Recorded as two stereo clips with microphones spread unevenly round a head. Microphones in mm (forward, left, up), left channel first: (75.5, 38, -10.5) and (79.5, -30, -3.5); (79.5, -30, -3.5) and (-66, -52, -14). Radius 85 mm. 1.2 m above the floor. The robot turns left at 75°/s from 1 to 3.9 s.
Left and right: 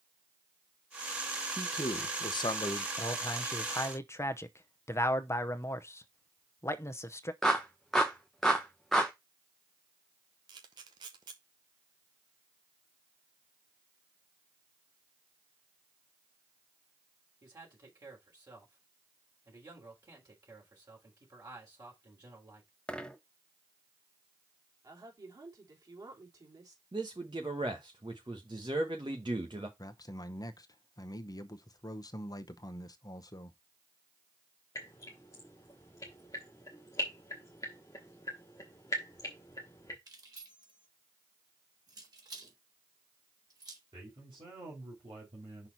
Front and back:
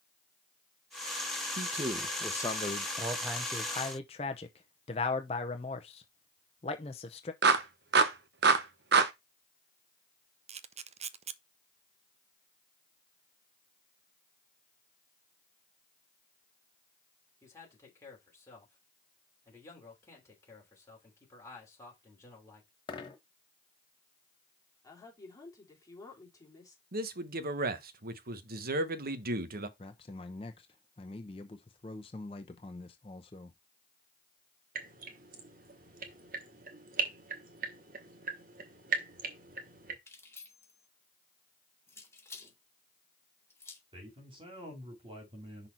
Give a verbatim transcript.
He too was sundered. At all times he was highly tragic, devoured by remorse, lightness of strip. He's had to take care of herself, and a young girl can't take care of herself and keep her eyes soft and gentle like... I'll have you hunted if you want me to, miss. This would give a rest, which was deservedly due to the... Perhaps in my next, I may be able to throw some light upon this also. Safe and sound, replied the man.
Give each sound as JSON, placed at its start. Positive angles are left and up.
{"t": 1.6, "sound": "a man speaking", "azimuth_deg": 145, "distance_m": 0.9}
{"t": 3.0, "sound": "a man speaking", "azimuth_deg": 130, "distance_m": 0.7}
{"t": 7.4, "sound": "a clap", "azimuth_deg": 180, "distance_m": 0.7}
{"t": 10.5, "sound": "a camera shutter", "azimuth_deg": -130, "distance_m": 0.5}
{"t": 17.4, "sound": "a man speaking", "azimuth_deg": -60, "distance_m": 3.0}
{"t": 22.9, "sound": "a dropped coin", "azimuth_deg": 20, "distance_m": 1.1}
{"t": 24.8, "sound": "a woman speaking", "azimuth_deg": -60, "distance_m": 3.0}
{"t": 26.9, "sound": "a man speaking", "azimuth_deg": -150, "distance_m": 1.0}
{"t": 29.8, "sound": "a man speaking", "azimuth_deg": 70, "distance_m": 0.8}
{"t": 34.8, "sound": "dripping", "azimuth_deg": 155, "distance_m": 1.1}
{"t": 40.1, "sound": "keys jangling", "azimuth_deg": -65, "distance_m": 2.5}
{"t": 43.9, "sound": "a man speaking", "azimuth_deg": -115, "distance_m": 3.0}